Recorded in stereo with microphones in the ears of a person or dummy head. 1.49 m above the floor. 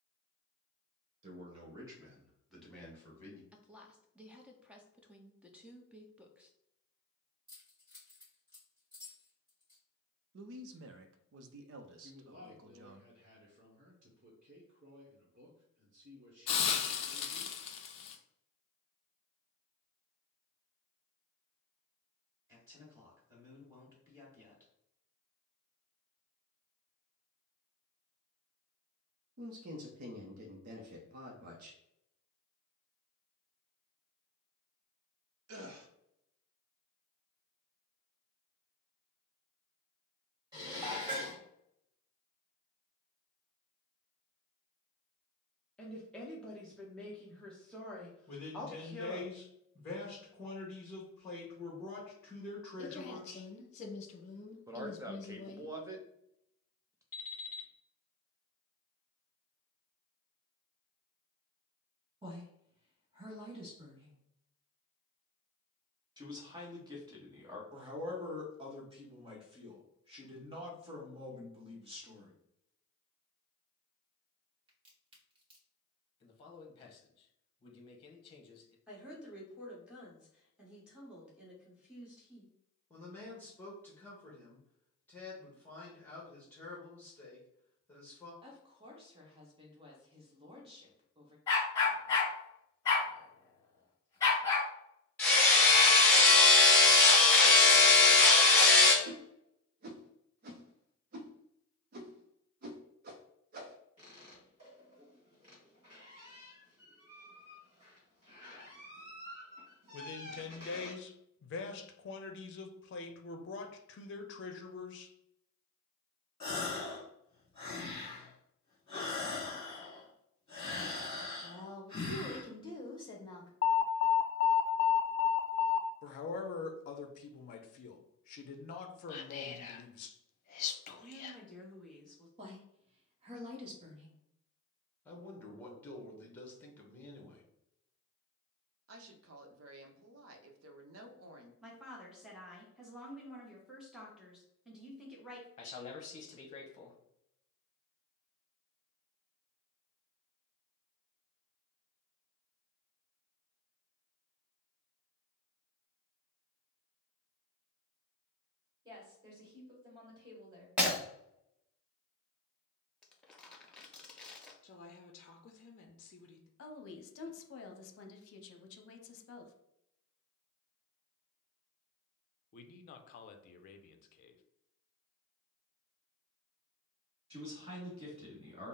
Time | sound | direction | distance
1.2 | a man speaking | 40° right (ahead or behind) | 1.2 m
3.5 | a woman speaking | 5° right (ahead or behind) | 0.6 m
7.5 | keys jangling | 30° right (ahead or behind) | 1.4 m
10.3 | a man speaking | 75° right (ahead or behind) | 0.5 m
12.0 | a man speaking | 45° right (ahead or behind) | 0.9 m
16.5 | a hiss | 35° left (ahead or behind) | 0.5 m
22.5 | a man speaking | 15° right (ahead or behind) | 1.7 m
29.4 | a man speaking | 55° right (ahead or behind) | 0.6 m
35.5 | a gasp | 75° right (ahead or behind) | 0.7 m
40.5 | dishes clattering | 25° right (ahead or behind) | 1.6 m
45.8 | a woman speaking | centre (ahead or behind) | 0.6 m
48.3 | a man speaking | 10° left (ahead or behind) | 1.1 m
52.8 | a woman speaking | 45° left (ahead or behind) | 0.9 m
54.7 | a man speaking | 20° right (ahead or behind) | 0.6 m
57.1 | an alarm clock | 10° left (ahead or behind) | 1.4 m
62.2 | a woman speaking | 35° right (ahead or behind) | 1.8 m
66.2 | a man speaking | 25° right (ahead or behind) | 1.1 m
67.7 | a man speaking | 30° right (ahead or behind) | 1.1 m
74.7 | a crack | 25° right (ahead or behind) | 1.1 m
76.2 | a man speaking | 35° left (ahead or behind) | 1.0 m
78.9 | a woman speaking | 10° right (ahead or behind) | 1.4 m
82.9 | a man speaking | 10° left (ahead or behind) | 1.0 m
88.4 | a woman speaking | 30° right (ahead or behind) | 1.1 m
91.5 | a dog barking | 20° left (ahead or behind) | 1.8 m
95.2 | hammering | 5° left (ahead or behind) | 1.0 m
99.0 | a whoosh | 55° right (ahead or behind) | 0.5 m
104.0 | a squeak | 45° right (ahead or behind) | 1.4 m
109.9 | a man speaking | 55° left (ahead or behind) | 0.6 m
116.4 | a gasp | 25° left (ahead or behind) | 1.4 m
121.4 | a woman speaking | 20° left (ahead or behind) | 0.9 m
123.6 | an alarm | 65° left (ahead or behind) | 0.5 m
126.0 | a man speaking | 45° left (ahead or behind) | 0.6 m
129.1 | whispering | 45° left (ahead or behind) | 0.8 m
131.0 | a woman speaking | 5° right (ahead or behind) | 1.2 m
132.4 | a woman speaking | 30° right (ahead or behind) | 0.9 m
135.1 | a man speaking | 20° left (ahead or behind) | 1.0 m
138.9 | a woman speaking | 80° right | 0.7 m
141.6 | a woman speaking | 5° right (ahead or behind) | 0.9 m
145.6 | a man speaking | 35° left (ahead or behind) | 0.9 m
158.8 | a woman speaking | 20° right (ahead or behind) | 1.7 m
160.8 | breaking glass | 10° right (ahead or behind) | 1.0 m
163.0 | crumpling | 5° left (ahead or behind) | 0.6 m
164.6 | a woman speaking | 45° left (ahead or behind) | 0.6 m
166.6 | a woman speaking | 75° left (ahead or behind) | 0.7 m
172.5 | a man speaking | 50° left (ahead or behind) | 0.5 m
177.3 | a man speaking | 35° right (ahead or behind) | 1.9 m